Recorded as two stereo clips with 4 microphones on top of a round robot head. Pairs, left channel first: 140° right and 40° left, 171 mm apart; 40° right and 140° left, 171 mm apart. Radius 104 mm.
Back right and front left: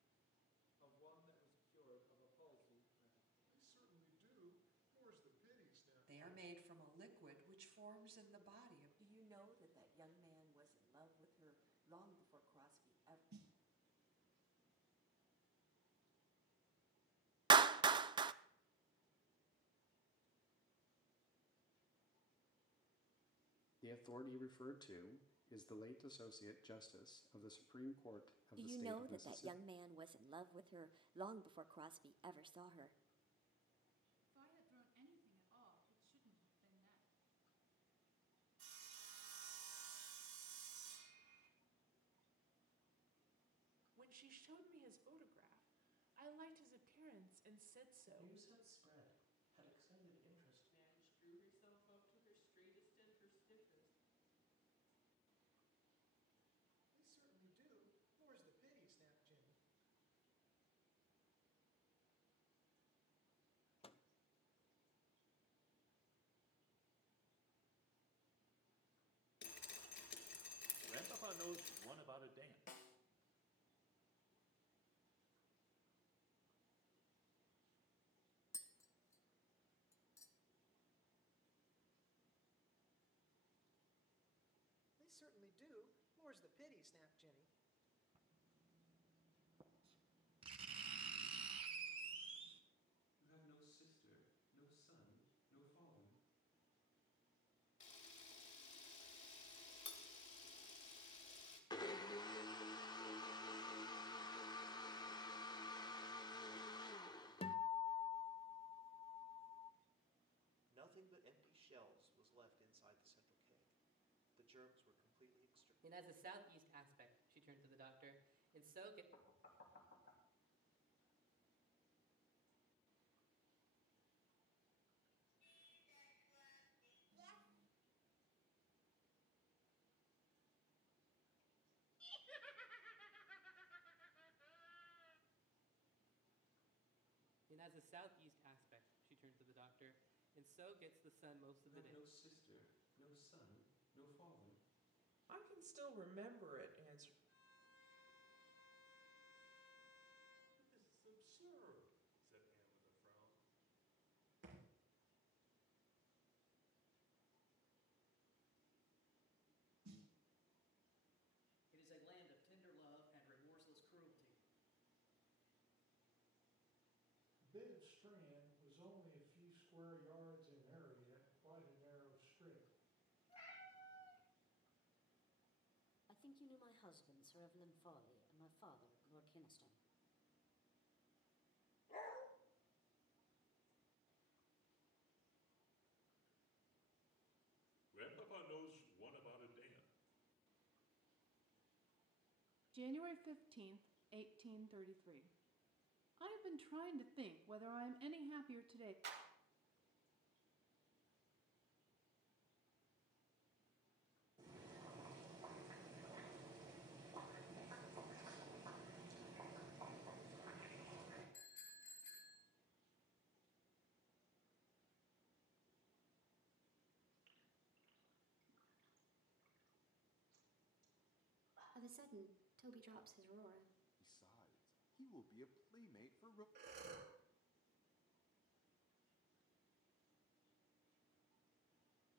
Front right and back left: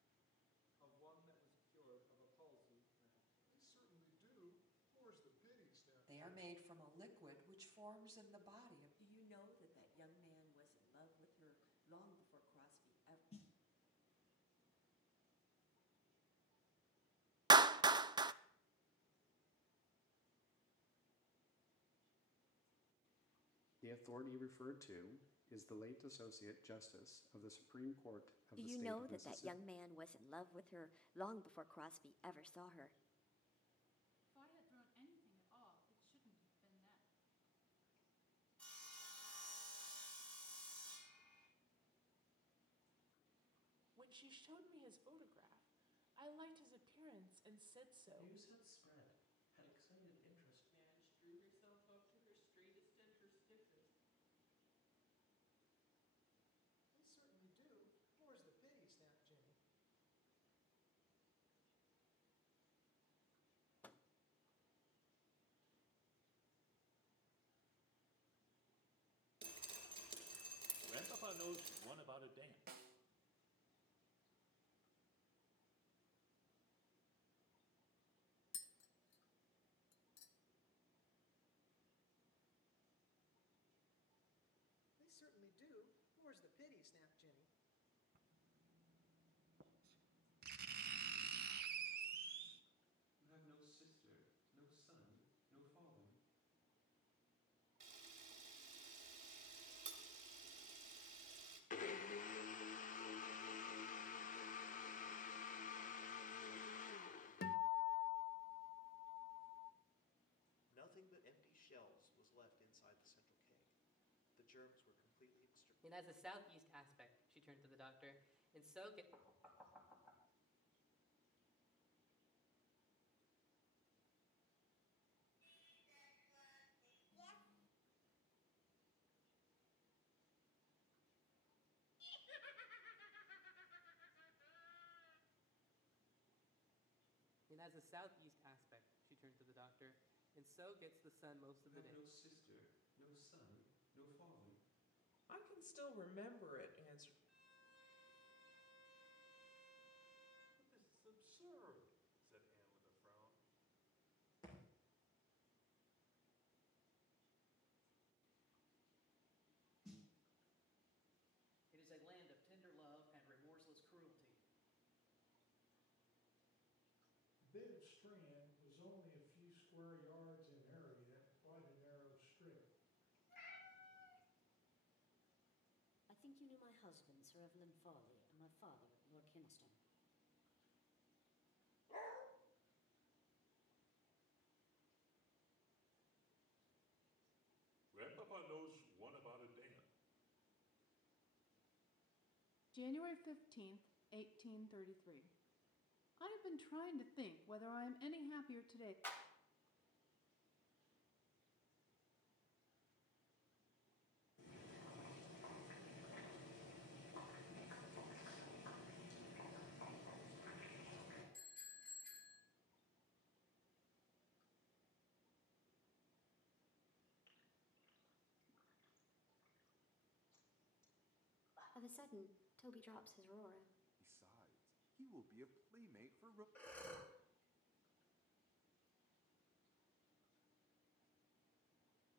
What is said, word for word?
of one that is cured of a palsy? They certainly do. More's the pity, Steph. They are made from a liquid which forms in the body of... Do you know that that young man was in love with her long before Crosby ever... The authority referred to is the late Associate Justice of the Supreme Court of the State of Mississippi. Do you know that that young man was in love with her long before Crosby ever saw her? If I had thrown anything at all, it shouldn't have been that. When she showed me his photograph, I liked his appearance and said so. News had spread, had excited interest. And drew herself up to her straightest and her stiffest. They certainly do. More's the pity, snapped Jimmy. Grandpapa knows one about a dance. They certainly do. More's the pity, snapped Jimmy. You have no sister, no son, no father. Nothing but empty shells was left inside the central keg. The germs were completely exterminated. And as a southeast aspect, she turned to the doctor, and so get... And as a southeast aspect, she turned to the doctor, and so gets the sun most of the day. No sister, no son, no father. I can still remember it, answered. But this is absurd, said Anne with a frown. It is a land of tender love and remorseless cruelty. The bit of strand was only a few square yards in area, quite a narrow strip. I think you knew my husband, Sir Evelyn Farley, and my father, Lord Kynaston. Grandpapa knows one about a dance. January fifteenth, eighteen thirty-three. I have been trying to think whether I am any happier today. Of a sudden, Toby drops his roar. Besides, he will be a playmate for Ro-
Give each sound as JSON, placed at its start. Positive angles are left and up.
{"t": 0.8, "sound": "a man speaking", "azimuth_deg": -110, "distance_m": 4.0}
{"t": 3.5, "sound": "a man speaking", "azimuth_deg": 25, "distance_m": 6.0}
{"t": 6.1, "sound": "a woman speaking", "azimuth_deg": 70, "distance_m": 3.0}
{"t": 9.0, "sound": "a woman speaking", "azimuth_deg": -25, "distance_m": 3.0}
{"t": 13.3, "sound": "a snare drum", "azimuth_deg": 15, "distance_m": 2.5}
{"t": 17.5, "sound": "a clap", "azimuth_deg": 90, "distance_m": 0.5}
{"t": 23.8, "sound": "a man speaking", "azimuth_deg": -100, "distance_m": 1.1}
{"t": 28.6, "sound": "a woman speaking", "azimuth_deg": 35, "distance_m": 0.8}
{"t": 34.2, "sound": "a woman speaking", "azimuth_deg": 40, "distance_m": 5.0}
{"t": 38.6, "sound": "sawing", "azimuth_deg": 40, "distance_m": 5.5}
{"t": 44.0, "sound": "a woman speaking", "azimuth_deg": 75, "distance_m": 1.6}
{"t": 48.1, "sound": "a woman speaking", "azimuth_deg": -10, "distance_m": 7.5}
{"t": 50.7, "sound": "a woman speaking", "azimuth_deg": -100, "distance_m": 7.5}
{"t": 56.9, "sound": "a man speaking", "azimuth_deg": 20, "distance_m": 6.0}
{"t": 63.8, "sound": "a microwave", "azimuth_deg": -115, "distance_m": 0.7}
{"t": 69.4, "sound": "dripping", "azimuth_deg": -165, "distance_m": 4.5}
{"t": 70.9, "sound": "a man speaking", "azimuth_deg": 95, "distance_m": 1.5}
{"t": 72.7, "sound": "a snare drum", "azimuth_deg": 175, "distance_m": 1.3}
{"t": 78.5, "sound": "tapping", "azimuth_deg": -65, "distance_m": 0.8}
{"t": 85.0, "sound": "a man speaking", "azimuth_deg": -50, "distance_m": 1.5}
{"t": 88.2, "sound": "writing", "azimuth_deg": 105, "distance_m": 1.0}
{"t": 93.2, "sound": "a man speaking", "azimuth_deg": -140, "distance_m": 7.0}
{"t": 97.8, "sound": "a camera shutter", "azimuth_deg": 180, "distance_m": 2.5}
{"t": 101.7, "sound": "a blender", "azimuth_deg": -75, "distance_m": 0.9}
{"t": 107.4, "sound": "a guitar", "azimuth_deg": -80, "distance_m": 0.6}
{"t": 110.7, "sound": "a man speaking", "azimuth_deg": -10, "distance_m": 2.0}
{"t": 115.8, "sound": "a man speaking", "azimuth_deg": 55, "distance_m": 2.0}
{"t": 119.1, "sound": "knocking", "azimuth_deg": -140, "distance_m": 3.5}
{"t": 125.4, "sound": "singing", "azimuth_deg": -115, "distance_m": 9.0}
{"t": 127.1, "sound": "a child speaking", "azimuth_deg": 15, "distance_m": 2.5}
{"t": 132.0, "sound": "laughter", "azimuth_deg": -55, "distance_m": 2.5}
{"t": 137.5, "sound": "a man speaking", "azimuth_deg": 70, "distance_m": 1.3}
{"t": 141.6, "sound": "a man speaking", "azimuth_deg": -80, "distance_m": 6.5}
{"t": 145.3, "sound": "a woman speaking", "azimuth_deg": 0, "distance_m": 2.5}
{"t": 147.3, "sound": "a violin", "azimuth_deg": -135, "distance_m": 8.0}
{"t": 150.6, "sound": "a man speaking", "azimuth_deg": 55, "distance_m": 4.0}
{"t": 154.4, "sound": "a thud", "azimuth_deg": 25, "distance_m": 5.0}
{"t": 159.8, "sound": "a snare drum", "azimuth_deg": 45, "distance_m": 10.0}
{"t": 161.7, "sound": "a man speaking", "azimuth_deg": -125, "distance_m": 3.5}
{"t": 167.4, "sound": "a man speaking", "azimuth_deg": -20, "distance_m": 4.5}
{"t": 173.3, "sound": "a cat meowing", "azimuth_deg": -80, "distance_m": 6.5}
{"t": 176.1, "sound": "a woman speaking", "azimuth_deg": -80, "distance_m": 1.6}
{"t": 181.9, "sound": "a dog barking", "azimuth_deg": -95, "distance_m": 4.5}
{"t": 187.9, "sound": "a man speaking", "azimuth_deg": -155, "distance_m": 3.5}
{"t": 192.7, "sound": "a woman speaking", "azimuth_deg": 5, "distance_m": 1.0}
{"t": 199.0, "sound": "a clap", "azimuth_deg": 35, "distance_m": 3.0}
{"t": 204.4, "sound": "boiling", "azimuth_deg": -20, "distance_m": 6.0}
{"t": 211.3, "sound": "a bicycle bell", "azimuth_deg": -130, "distance_m": 6.5}
{"t": 217.3, "sound": "a gasp", "azimuth_deg": 35, "distance_m": 8.0}
{"t": 221.8, "sound": "a woman speaking", "azimuth_deg": 35, "distance_m": 2.0}
{"t": 224.0, "sound": "a man speaking", "azimuth_deg": -165, "distance_m": 0.9}
{"t": 226.6, "sound": "breathing", "azimuth_deg": 35, "distance_m": 3.0}